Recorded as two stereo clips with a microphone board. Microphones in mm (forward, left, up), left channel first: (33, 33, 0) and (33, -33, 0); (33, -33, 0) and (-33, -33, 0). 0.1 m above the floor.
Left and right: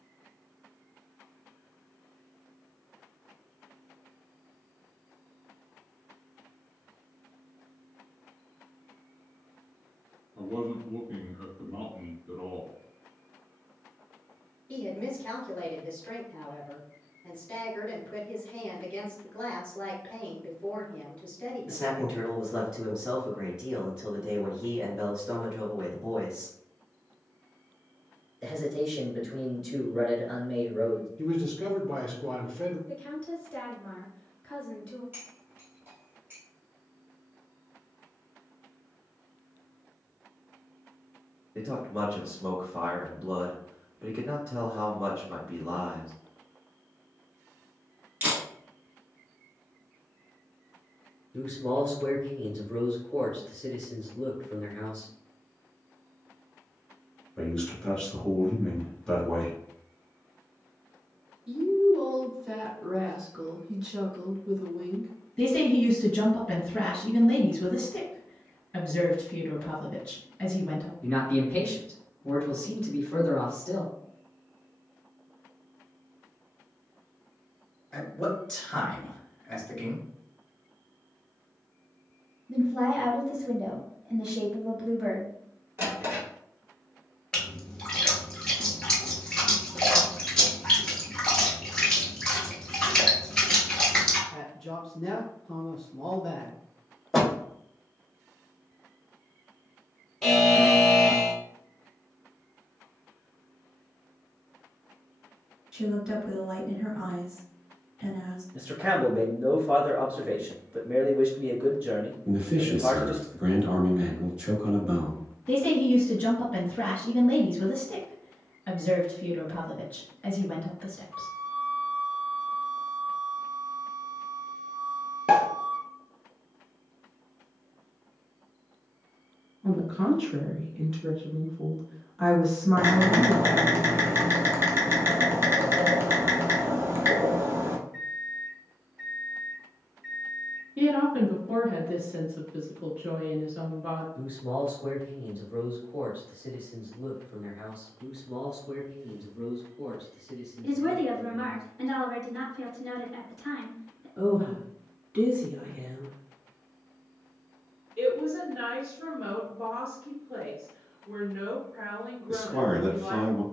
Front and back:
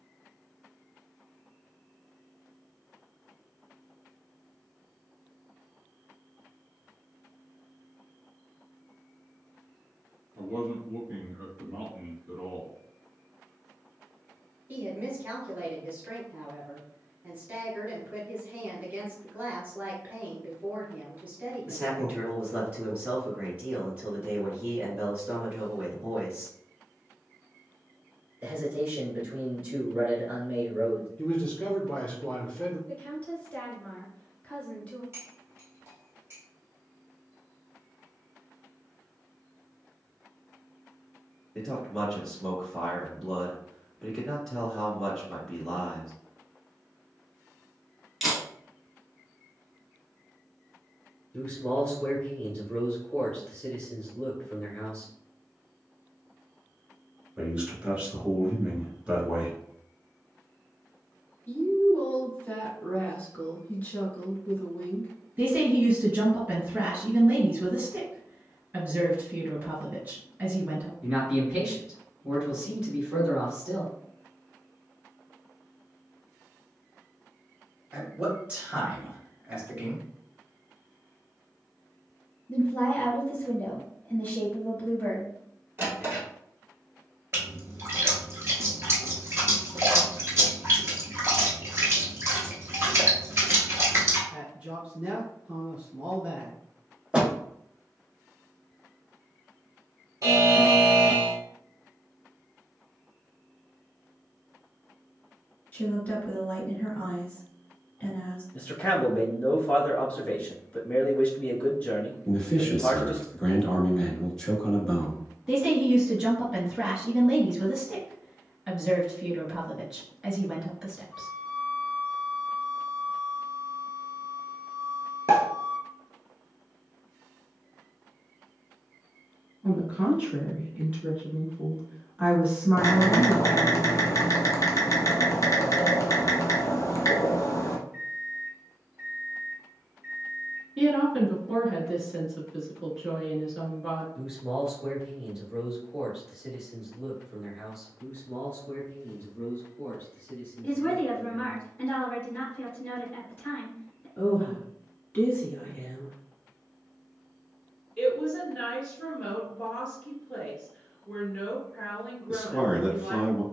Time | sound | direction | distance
10.3 | a man speaking | 115° right | 1.6 m
14.7 | a woman speaking | 145° left | 1.4 m
21.7 | a man speaking | 145° right | 1.8 m
28.4 | a man speaking | 175° left | 1.5 m
31.2 | a man speaking | 30° left | 1.4 m
32.9 | a woman speaking | 40° left | 1.3 m
35.1 | cutlery clinking | 140° right | 1.5 m
41.5 | a man speaking | 75° right | 1.4 m
48.2 | a camera shutter | 90° right | 1.3 m
51.3 | a man speaking | 30° left | 1.2 m
57.4 | a man speaking | 145° left | 1.3 m
61.5 | a woman speaking | 15° right | 1.2 m
65.4 | a woman speaking | 155° left | 1.9 m
71.0 | a man speaking | 130° left | 1.7 m
77.9 | a man speaking | 155° left | 1.8 m
82.5 | a woman speaking | 25° right | 1.3 m
85.8 | a drawer | 130° right | 1.6 m
87.3 | a splash | 165° left | 0.8 m
94.3 | a man speaking | 165° left | 1.1 m
97.1 | a door slam | 170° left | 0.9 m
100.2 | a buzzer | 170° left | 1.2 m
105.7 | a woman speaking | 20° right | 1.5 m
108.5 | a man speaking | 40° right | 1.3 m
112.2 | a man speaking | 60° right | 1.1 m
115.5 | a woman speaking | 110° left | 1.2 m
121.1 | a flute | 5° left | 1.6 m
125.3 | a pop | 150° right | 0.6 m
129.6 | a woman speaking | 155° right | 1.2 m
132.8 | typing on a keyboard | 35° right | 0.5 m
137.9 | a microwave | 165° right | 0.9 m
140.8 | a woman speaking | 100° right | 1.4 m
144.2 | a man speaking | 110° right | 1.5 m
148.0 | a man speaking | 15° right | 1.4 m
150.6 | a woman speaking | 5° left | 1.8 m
154.2 | a woman speaking | 35° right | 1.4 m
158.0 | a woman speaking | 75° right | 1.6 m
162.3 | a man speaking | 150° right | 1.1 m